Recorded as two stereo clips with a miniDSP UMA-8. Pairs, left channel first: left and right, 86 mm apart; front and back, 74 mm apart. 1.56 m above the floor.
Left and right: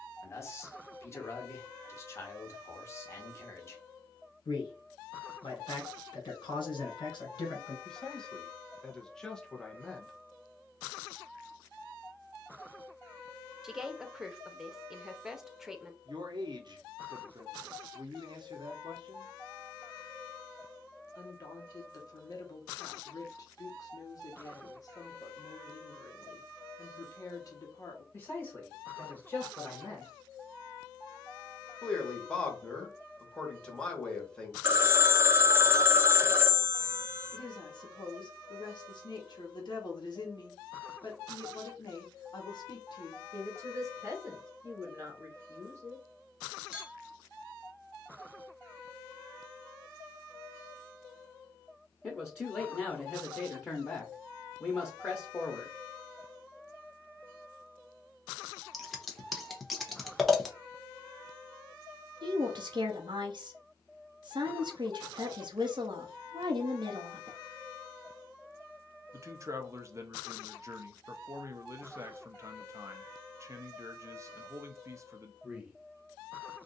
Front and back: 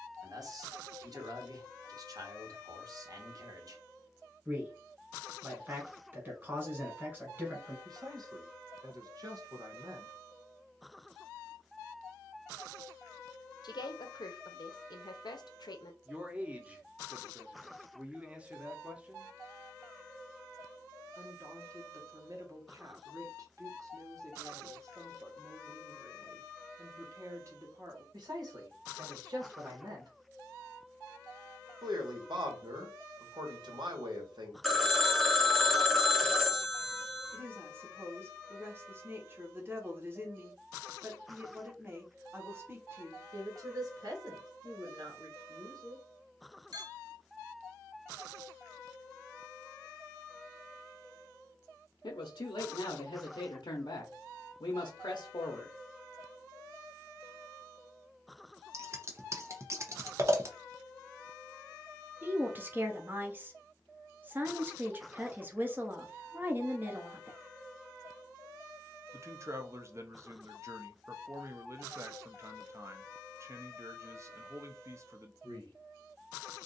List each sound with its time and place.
0.2 s a man speaking: 145° left, 1.1 m
4.5 s a man speaking: 115° left, 1.5 m
7.8 s a man speaking: 170° left, 0.7 m
13.6 s a woman speaking: 5° right, 0.6 m
16.1 s a man speaking: 105° right, 0.8 m
21.1 s a woman speaking: 135° left, 1.1 m
28.1 s a man speaking: 155° left, 1.3 m
31.8 s a man speaking: 170° left, 1.2 m
34.6 s a phone ringing: 85° right, 0.6 m
37.3 s a woman speaking: 120° left, 1.0 m
43.3 s a woman speaking: 150° right, 1.0 m
46.7 s a clink: 170° right, 0.9 m
52.0 s a man speaking: 20° left, 0.7 m
58.7 s scissors: straight behind, 0.6 m
62.2 s a woman speaking: 115° right, 0.6 m
69.1 s a man speaking: 135° right, 0.6 m
75.4 s a man speaking: 170° right, 1.5 m